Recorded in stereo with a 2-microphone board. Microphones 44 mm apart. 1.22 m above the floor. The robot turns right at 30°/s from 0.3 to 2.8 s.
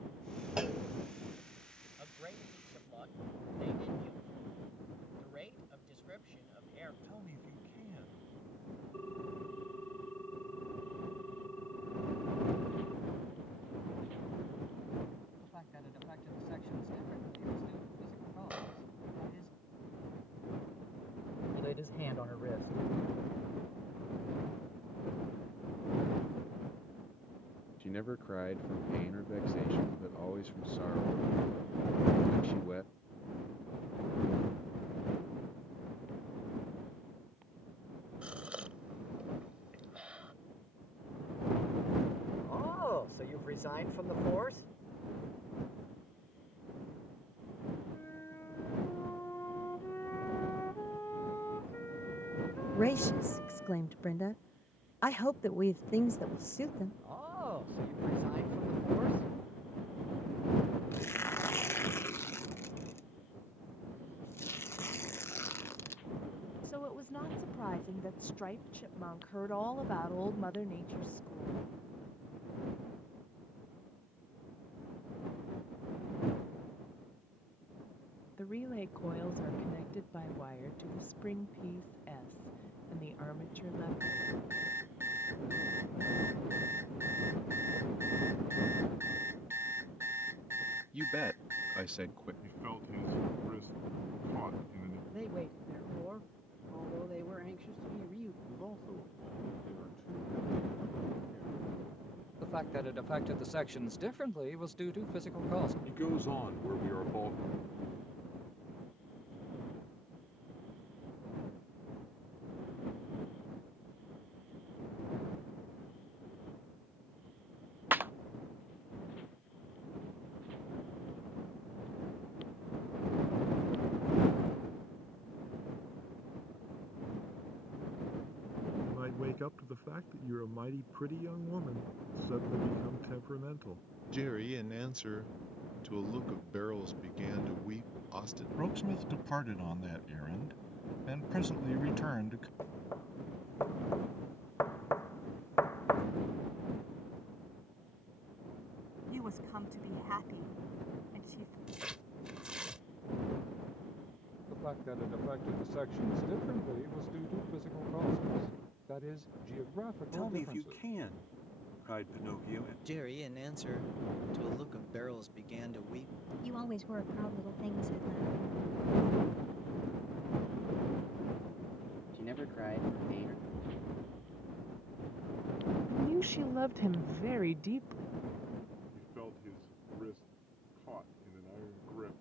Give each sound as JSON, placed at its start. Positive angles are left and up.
{"t": 0.6, "sound": "a clunk", "side_deg": -15}
{"t": 2.0, "sound": "a man speaking", "side_deg": -40}
{"t": 7.0, "sound": "a man speaking", "side_deg": -45}
{"t": 8.9, "sound": "a ringtone", "side_deg": 50}
{"t": 15.4, "sound": "a man speaking", "side_deg": 20}
{"t": 18.5, "sound": "an explosion", "side_deg": -30}
{"t": 21.5, "sound": "a man speaking", "side_deg": 60}
{"t": 27.8, "sound": "a man speaking", "side_deg": 35}
{"t": 38.2, "sound": "a gasp", "side_deg": -25}
{"t": 42.4, "sound": "a man speaking", "side_deg": 70}
{"t": 47.9, "sound": "a flute", "side_deg": 65}
{"t": 52.7, "sound": "a woman speaking", "side_deg": 75}
{"t": 57.0, "sound": "a man speaking", "side_deg": -40}
{"t": 60.9, "sound": "tearing paper", "side_deg": 75}
{"t": 66.6, "sound": "a woman speaking", "side_deg": 35}
{"t": 78.4, "sound": "a woman speaking", "side_deg": 45}
{"t": 84.0, "sound": "an alarm clock", "side_deg": -85}
{"t": 90.9, "sound": "a man speaking", "side_deg": -30}
{"t": 92.4, "sound": "a man speaking", "side_deg": -60}
{"t": 95.1, "sound": "a man speaking", "side_deg": -20}
{"t": 98.4, "sound": "a man speaking", "side_deg": 10}
{"t": 102.4, "sound": "a man speaking", "side_deg": 5}
{"t": 105.8, "sound": "a man speaking", "side_deg": 65}
{"t": 117.9, "sound": "a clap", "side_deg": -50}
{"t": 128.9, "sound": "a man speaking", "side_deg": -70}
{"t": 134.1, "sound": "a man speaking", "side_deg": -20}
{"t": 138.6, "sound": "a man speaking", "side_deg": 10}
{"t": 142.6, "sound": "knocking", "side_deg": 80}
{"t": 149.1, "sound": "a woman speaking", "side_deg": -85}
{"t": 151.7, "sound": "tearing paper", "side_deg": -20}
{"t": 154.5, "sound": "a man speaking", "side_deg": -15}
{"t": 160.1, "sound": "a man speaking", "side_deg": 80}
{"t": 162.8, "sound": "a man speaking", "side_deg": -5}
{"t": 166.4, "sound": "a woman speaking", "side_deg": 20}
{"t": 172.1, "sound": "a man speaking", "side_deg": 45}
{"t": 173.4, "sound": "an explosion", "side_deg": -40}
{"t": 175.9, "sound": "a woman speaking", "side_deg": -75}
{"t": 178.9, "sound": "a man speaking", "side_deg": -30}